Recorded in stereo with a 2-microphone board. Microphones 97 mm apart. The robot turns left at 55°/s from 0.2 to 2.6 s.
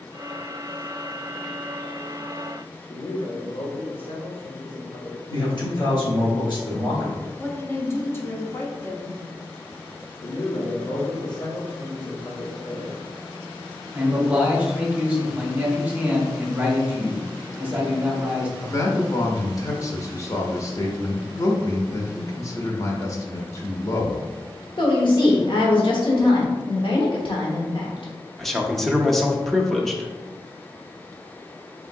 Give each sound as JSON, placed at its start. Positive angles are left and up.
{"t": 2.9, "sound": "a man speaking", "side_deg": 70, "distance_m": 1.7}
{"t": 5.3, "sound": "a man speaking", "side_deg": 50, "distance_m": 1.8}
{"t": 7.4, "sound": "a woman speaking", "side_deg": 25, "distance_m": 0.9}
{"t": 10.2, "sound": "a man speaking", "side_deg": 50, "distance_m": 1.9}
{"t": 13.9, "sound": "a man speaking", "side_deg": -15, "distance_m": 1.3}
{"t": 18.6, "sound": "a man speaking", "side_deg": 35, "distance_m": 0.9}
{"t": 24.8, "sound": "a woman speaking", "side_deg": 60, "distance_m": 1.1}
{"t": 28.4, "sound": "a man speaking", "side_deg": 5, "distance_m": 0.7}